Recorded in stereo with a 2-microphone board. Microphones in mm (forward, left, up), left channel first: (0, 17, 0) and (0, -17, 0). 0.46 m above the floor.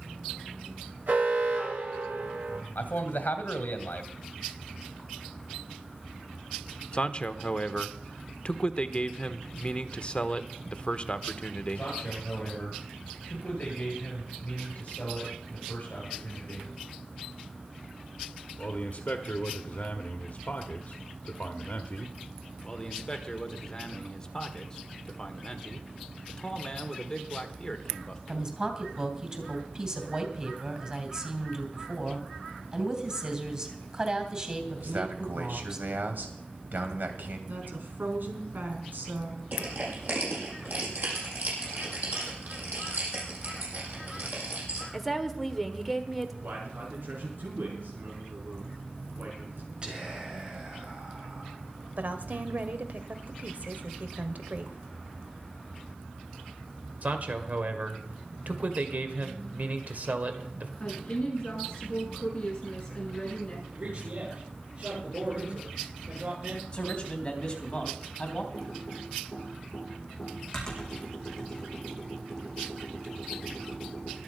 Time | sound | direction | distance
1.1 | an alarm | 75° right (ahead or behind) | 9 m
2.8 | a man speaking | 65° left (ahead or behind) | 2 m
6.9 | a man speaking | 35° left (ahead or behind) | 0.8 m
11.8 | a man speaking | 45° left (ahead or behind) | 8 m
18.6 | a man speaking | 50° left (ahead or behind) | 1.1 m
22.6 | a man speaking | 20° left (ahead or behind) | 1.7 m
28.3 | a woman speaking | 25° right (ahead or behind) | 2.5 m
34.8 | a man speaking | 65° right (ahead or behind) | 2.5 m
37.5 | a woman speaking | 65° right (ahead or behind) | 4 m
39.5 | crushing | 70° right (ahead or behind) | 7 m
44.9 | a woman speaking | centre (ahead or behind) | 1.2 m
46.4 | a man speaking | 70° right (ahead or behind) | 5 m
49.8 | whispering | 25° right (ahead or behind) | 5 m
52.0 | a woman speaking | 55° right (ahead or behind) | 1.7 m
57.0 | a man speaking | 55° right (ahead or behind) | 1.9 m
60.8 | a woman speaking | 25° left (ahead or behind) | 6 m
63.7 | a man speaking | 55° right (ahead or behind) | 8 m
66.7 | a man speaking | 30° left (ahead or behind) | 3.5 m
68.5 | typing on a keyboard | 20° left (ahead or behind) | 7 m